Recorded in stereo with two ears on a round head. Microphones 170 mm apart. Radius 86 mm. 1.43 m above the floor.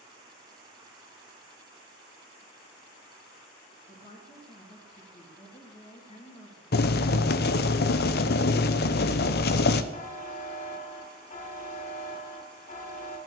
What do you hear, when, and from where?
3.9 s a woman speaking: 35° left (ahead or behind), 2.5 m
6.7 s boiling: 55° left (ahead or behind), 0.8 m
9.9 s a buzzer: 40° left (ahead or behind), 1.7 m